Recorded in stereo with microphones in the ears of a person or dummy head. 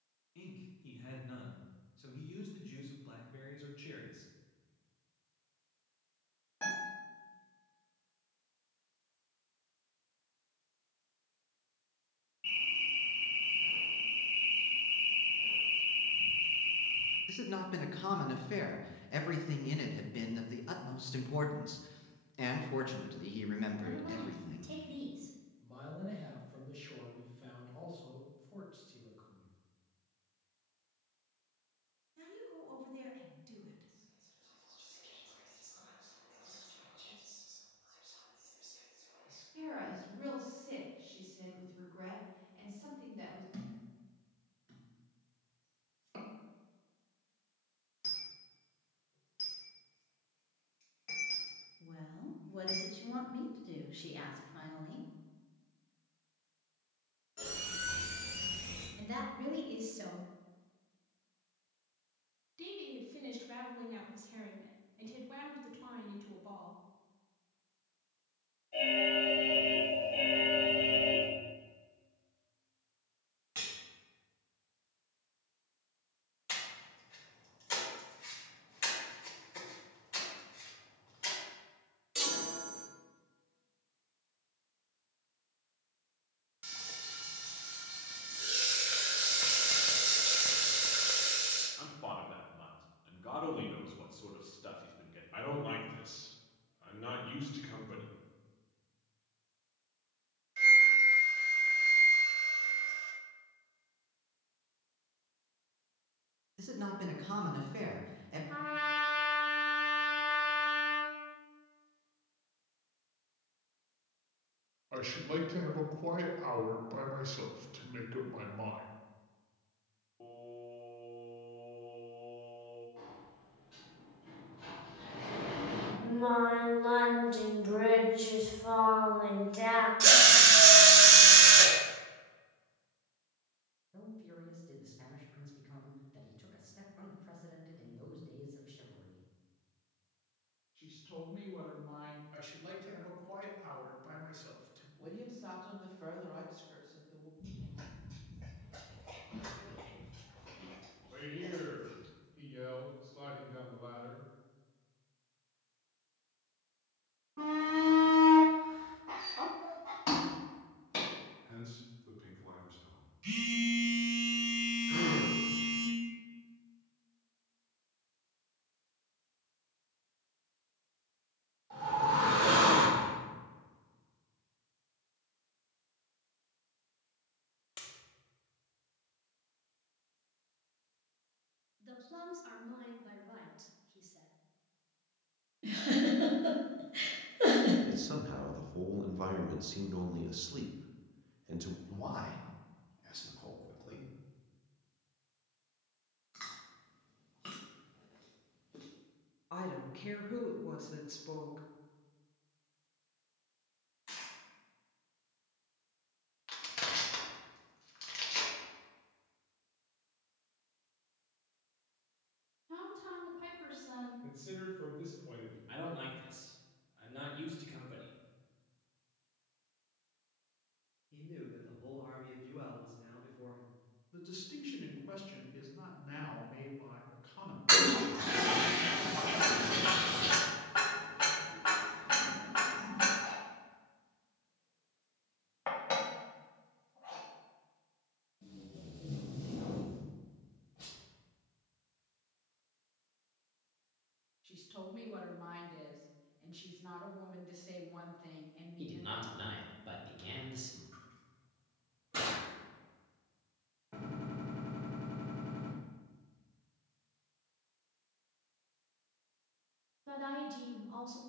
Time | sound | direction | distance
0.3 | a man speaking | 70° left (ahead or behind) | 1.0 m
6.6 | a guitar | 10° left (ahead or behind) | 1.9 m
12.4 | an alarm | 35° left (ahead or behind) | 1.6 m
17.3 | a man speaking | 65° left (ahead or behind) | 0.6 m
23.8 | a woman speaking | 70° right (ahead or behind) | 1.4 m
25.6 | a man speaking | centre (ahead or behind) | 1.2 m
32.2 | a woman speaking | 50° right (ahead or behind) | 1.5 m
33.9 | whispering | 55° right (ahead or behind) | 1.8 m
39.5 | a woman speaking | 45° right (ahead or behind) | 1.8 m
43.5 | a thud | 50° right (ahead or behind) | 1.6 m
48.0 | a dropped coin | 35° left (ahead or behind) | 1.4 m
51.8 | a woman speaking | 55° left (ahead or behind) | 0.9 m
57.4 | a squeak | 35° left (ahead or behind) | 1.3 m
59.0 | a woman speaking | 40° right (ahead or behind) | 0.8 m
62.6 | a woman speaking | 15° right (ahead or behind) | 1.1 m
68.7 | an alarm | 40° left (ahead or behind) | 1.4 m
73.5 | cutlery clinking | 20° right (ahead or behind) | 0.8 m
76.5 | breathing | 15° left (ahead or behind) | 0.8 m
82.2 | a chime | 5° right (ahead or behind) | 0.8 m
86.6 | frying | 10° right (ahead or behind) | 0.5 m
91.8 | a man speaking | 25° left (ahead or behind) | 0.7 m
95.3 | a man speaking | 30° left (ahead or behind) | 1.0 m
100.6 | a flute | 30° right (ahead or behind) | 0.8 m
106.6 | a man speaking | 50° right (ahead or behind) | 0.6 m
108.5 | a trumpet | 5° right (ahead or behind) | 0.8 m
114.9 | a man speaking | 45° right (ahead or behind) | 0.7 m
120.2 | singing | 15° left (ahead or behind) | 0.8 m
123.0 | a sliding door | 5° right (ahead or behind) | 1.6 m
126.0 | singing | centre (ahead or behind) | 1.1 m
130.0 | a drill | 70° right (ahead or behind) | 0.6 m
133.9 | a man speaking | centre (ahead or behind) | 1.8 m
140.8 | a woman speaking | 25° left (ahead or behind) | 1.4 m
142.3 | a man speaking | 40° right (ahead or behind) | 1.3 m
145.0 | a woman speaking | 10° right (ahead or behind) | 1.4 m
147.4 | running footsteps | 35° right (ahead or behind) | 1.6 m
151.1 | a man speaking | 10° right (ahead or behind) | 1.5 m
157.4 | a shout | 50° right (ahead or behind) | 1.2 m
160.1 | a clap | 55° left (ahead or behind) | 1.5 m
161.4 | a man speaking | 70° right (ahead or behind) | 1.6 m
163.2 | a phone buzzing | 60° right (ahead or behind) | 1.0 m
164.9 | a gasp | 60° right (ahead or behind) | 1.5 m
171.7 | a whoosh | 60° right (ahead or behind) | 1.4 m
177.8 | a dropped coin | 30° left (ahead or behind) | 0.8 m
181.8 | a woman speaking | 40° right (ahead or behind) | 0.9 m
185.6 | a giggle | 45° right (ahead or behind) | 0.7 m
187.8 | a man speaking | 70° right (ahead or behind) | 0.5 m
191.8 | a man speaking | 25° left (ahead or behind) | 1.0 m
196.3 | chewing | 5° left (ahead or behind) | 0.8 m
199.5 | a woman speaking | 45° left (ahead or behind) | 0.7 m
204.1 | a dropped coin | 25° left (ahead or behind) | 1.1 m
206.5 | crushing | 45° left (ahead or behind) | 0.7 m
212.7 | a woman speaking | 35° right (ahead or behind) | 1.8 m
214.2 | a man speaking | 35° left (ahead or behind) | 1.9 m
215.7 | a man speaking | 30° right (ahead or behind) | 0.9 m
221.1 | a man speaking | 45° left (ahead or behind) | 1.1 m
224.1 | a man speaking | 70° left (ahead or behind) | 1.1 m
227.7 | a toilet flushing | 15° right (ahead or behind) | 1.1 m
229.4 | ticking | 25° left (ahead or behind) | 1.0 m
233.2 | cutlery clinking | 10° left (ahead or behind) | 0.7 m
238.4 | tape being pulled | 45° left (ahead or behind) | 1.6 m
244.4 | a woman speaking | 5° right (ahead or behind) | 1.4 m
248.8 | a man speaking | 25° right (ahead or behind) | 0.6 m
250.9 | crushing | 30° right (ahead or behind) | 1.7 m
253.9 | a gunshot | 15° right (ahead or behind) | 1.8 m
260.1 | a woman speaking | 85° right | 1.5 m